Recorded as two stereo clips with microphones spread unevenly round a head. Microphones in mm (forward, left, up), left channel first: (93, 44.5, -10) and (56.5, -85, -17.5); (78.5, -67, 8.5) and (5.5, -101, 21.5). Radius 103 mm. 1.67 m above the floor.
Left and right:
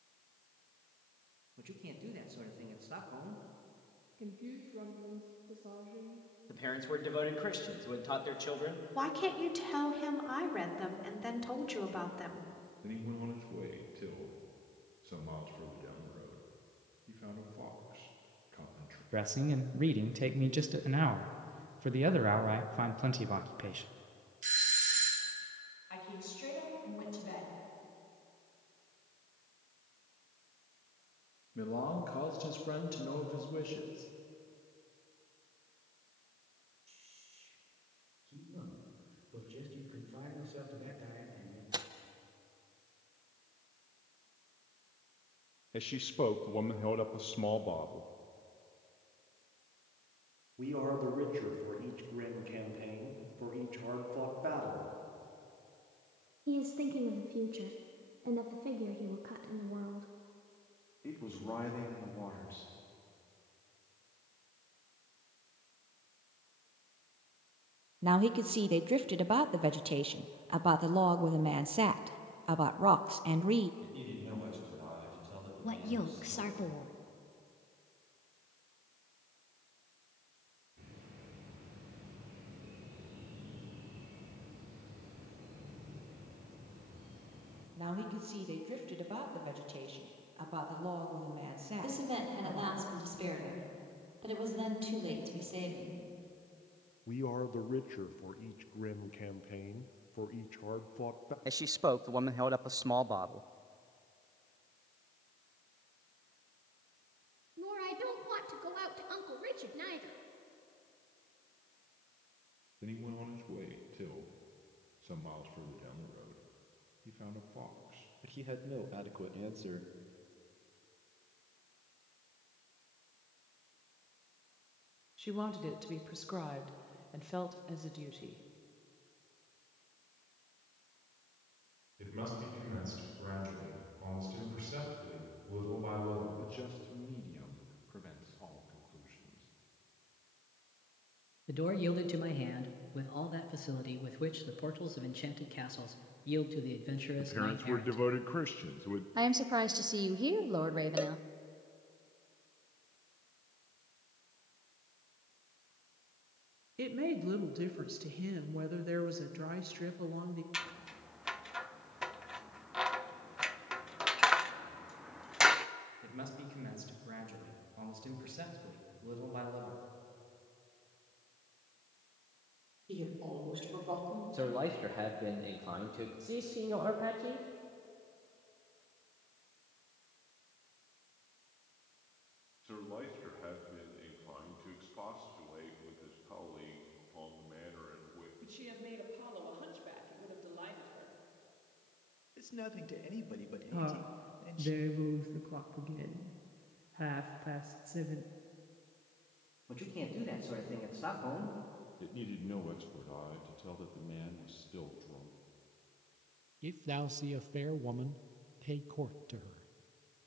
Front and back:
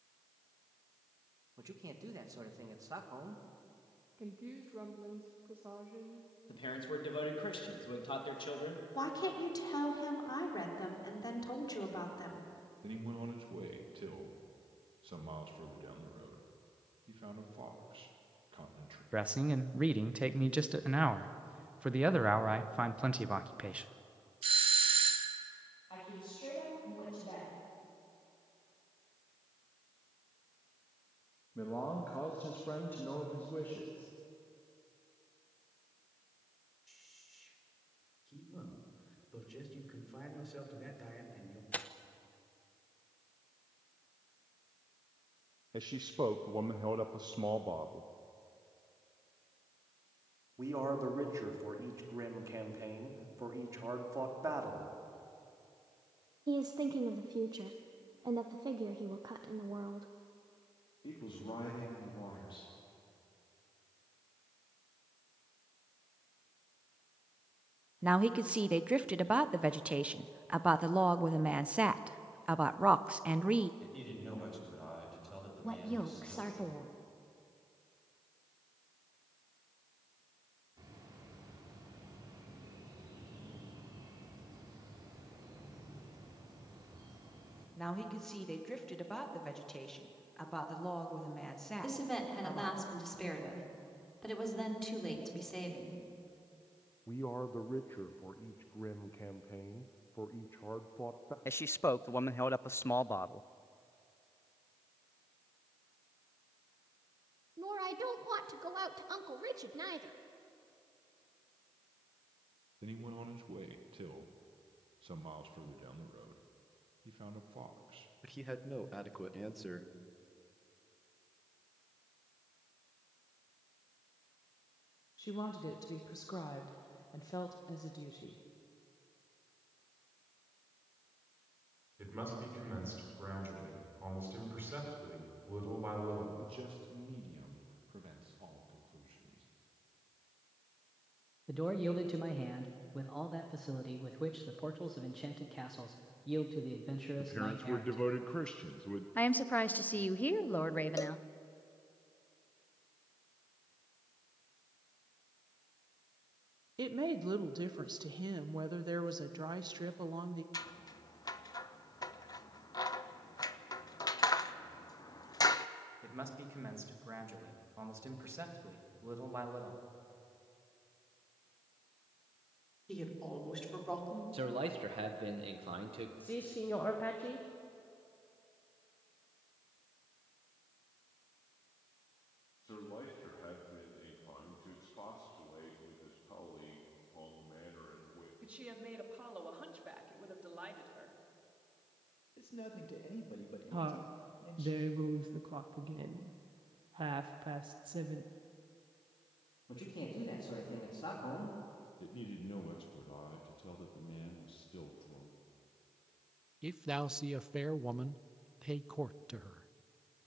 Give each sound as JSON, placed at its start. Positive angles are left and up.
{"t": 1.6, "sound": "a man speaking", "azimuth_deg": -110, "distance_m": 2.5}
{"t": 4.2, "sound": "a woman speaking", "azimuth_deg": -95, "distance_m": 2.5}
{"t": 6.5, "sound": "a man speaking", "azimuth_deg": 15, "distance_m": 3.0}
{"t": 8.9, "sound": "a woman speaking", "azimuth_deg": -15, "distance_m": 4.0}
{"t": 12.8, "sound": "a man speaking", "azimuth_deg": -150, "distance_m": 2.5}
{"t": 19.1, "sound": "a man speaking", "azimuth_deg": -85, "distance_m": 1.1}
{"t": 24.4, "sound": "a doorbell", "azimuth_deg": -160, "distance_m": 1.2}
{"t": 25.9, "sound": "a woman speaking", "azimuth_deg": 90, "distance_m": 7.5}
{"t": 31.6, "sound": "a man speaking", "azimuth_deg": 110, "distance_m": 1.9}
{"t": 36.9, "sound": "a man speaking", "azimuth_deg": -65, "distance_m": 5.5}
{"t": 41.7, "sound": "tearing paper", "azimuth_deg": -50, "distance_m": 1.0}
{"t": 45.7, "sound": "a man speaking", "azimuth_deg": 135, "distance_m": 0.7}
{"t": 50.6, "sound": "a man speaking", "azimuth_deg": -110, "distance_m": 3.0}
{"t": 56.5, "sound": "a woman speaking", "azimuth_deg": -125, "distance_m": 1.0}
{"t": 61.0, "sound": "a man speaking", "azimuth_deg": 5, "distance_m": 3.0}
{"t": 68.0, "sound": "a woman speaking", "azimuth_deg": -100, "distance_m": 0.6}
{"t": 73.8, "sound": "a man speaking", "azimuth_deg": -65, "distance_m": 9.5}
{"t": 75.6, "sound": "a woman speaking", "azimuth_deg": 115, "distance_m": 1.1}
{"t": 80.8, "sound": "a bird", "azimuth_deg": -120, "distance_m": 5.0}
{"t": 87.8, "sound": "a woman speaking", "azimuth_deg": -60, "distance_m": 2.0}
{"t": 91.8, "sound": "a woman speaking", "azimuth_deg": -65, "distance_m": 4.5}
{"t": 97.1, "sound": "a man speaking", "azimuth_deg": 105, "distance_m": 0.7}
{"t": 101.5, "sound": "a man speaking", "azimuth_deg": -40, "distance_m": 0.6}
{"t": 107.6, "sound": "a woman speaking", "azimuth_deg": -115, "distance_m": 1.2}
{"t": 112.8, "sound": "a man speaking", "azimuth_deg": -160, "distance_m": 1.3}
{"t": 118.2, "sound": "a man speaking", "azimuth_deg": -65, "distance_m": 1.6}
{"t": 125.2, "sound": "a woman speaking", "azimuth_deg": -20, "distance_m": 1.6}
{"t": 132.0, "sound": "a man speaking", "azimuth_deg": -95, "distance_m": 7.0}
{"t": 136.4, "sound": "a man speaking", "azimuth_deg": 155, "distance_m": 1.9}
{"t": 141.5, "sound": "a man speaking", "azimuth_deg": 115, "distance_m": 1.2}
{"t": 147.2, "sound": "a man speaking", "azimuth_deg": 115, "distance_m": 0.6}
{"t": 149.2, "sound": "a woman speaking", "azimuth_deg": -45, "distance_m": 1.2}
{"t": 151.0, "sound": "a cowbell", "azimuth_deg": -25, "distance_m": 0.5}
{"t": 156.8, "sound": "a woman speaking", "azimuth_deg": -120, "distance_m": 1.3}
{"t": 160.5, "sound": "scissors", "azimuth_deg": -20, "distance_m": 0.7}
{"t": 166.0, "sound": "a man speaking", "azimuth_deg": -100, "distance_m": 3.0}
{"t": 172.9, "sound": "a woman speaking", "azimuth_deg": -60, "distance_m": 4.5}
{"t": 174.3, "sound": "a man speaking", "azimuth_deg": 180, "distance_m": 1.5}
{"t": 176.2, "sound": "a man speaking", "azimuth_deg": -45, "distance_m": 1.7}
{"t": 182.6, "sound": "a man speaking", "azimuth_deg": -20, "distance_m": 3.0}
{"t": 188.4, "sound": "a woman speaking", "azimuth_deg": -80, "distance_m": 3.5}
{"t": 192.4, "sound": "a man speaking", "azimuth_deg": 65, "distance_m": 1.8}
{"t": 193.7, "sound": "a woman speaking", "azimuth_deg": -145, "distance_m": 0.9}
{"t": 199.7, "sound": "a man speaking", "azimuth_deg": -5, "distance_m": 3.0}
{"t": 202.0, "sound": "a man speaking", "azimuth_deg": 25, "distance_m": 1.6}
{"t": 206.6, "sound": "a man speaking", "azimuth_deg": -70, "distance_m": 0.6}